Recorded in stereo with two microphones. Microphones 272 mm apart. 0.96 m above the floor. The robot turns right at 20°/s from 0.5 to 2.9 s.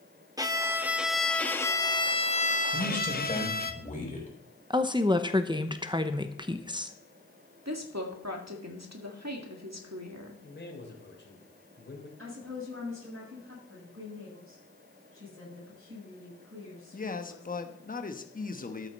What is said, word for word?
Mister Fenn waited. Elsie left her game to try to make peace. This book brought Dickens to the height of his career. The man was approaching. Women... I suppose you are Mister Matthew Cuthbert of Green Gables. She said in a peculiarly clear... Yes, but not as easily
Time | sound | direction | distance
0.4 | a violin | 15° right | 0.7 m
2.7 | a man speaking | 30° left (ahead or behind) | 4.5 m
4.7 | a woman speaking | 15° right (ahead or behind) | 0.7 m
7.7 | a woman speaking | 75° right (ahead or behind) | 1.9 m
10.4 | a man speaking | 40° left (ahead or behind) | 3.5 m
12.2 | a woman speaking | 50° right (ahead or behind) | 7 m
16.9 | a man speaking | 30° left (ahead or behind) | 1.1 m